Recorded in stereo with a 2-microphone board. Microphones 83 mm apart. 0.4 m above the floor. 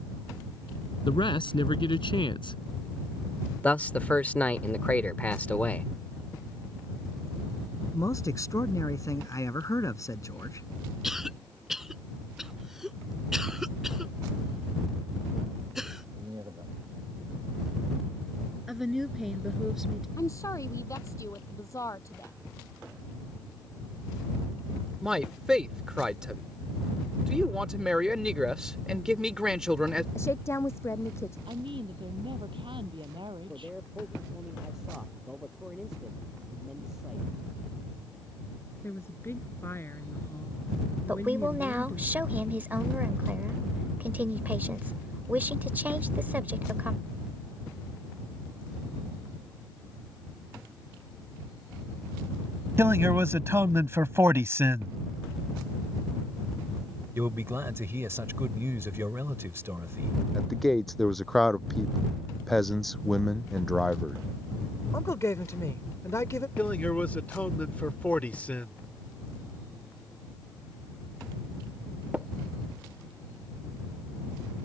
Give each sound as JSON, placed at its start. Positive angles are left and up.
{"t": 1.1, "sound": "a man speaking", "side_deg": 75}
{"t": 3.6, "sound": "a man speaking", "side_deg": 20}
{"t": 7.9, "sound": "a man speaking", "side_deg": 40}
{"t": 11.0, "sound": "a cough", "side_deg": -5}
{"t": 16.1, "sound": "a man speaking", "side_deg": -55}
{"t": 18.7, "sound": "a woman speaking", "side_deg": -5}
{"t": 20.2, "sound": "a woman speaking", "side_deg": 40}
{"t": 25.0, "sound": "a man speaking", "side_deg": -10}
{"t": 30.1, "sound": "a woman speaking", "side_deg": 35}
{"t": 31.5, "sound": "a woman speaking", "side_deg": -80}
{"t": 33.5, "sound": "a man speaking", "side_deg": -5}
{"t": 38.8, "sound": "a woman speaking", "side_deg": 30}
{"t": 41.1, "sound": "a woman speaking", "side_deg": -20}
{"t": 52.8, "sound": "a man speaking", "side_deg": -30}
{"t": 57.1, "sound": "a man speaking", "side_deg": -30}
{"t": 60.4, "sound": "a man speaking", "side_deg": 0}
{"t": 64.9, "sound": "a man speaking", "side_deg": 35}
{"t": 66.6, "sound": "a man speaking", "side_deg": 20}
{"t": 72.1, "sound": "tapping", "side_deg": -20}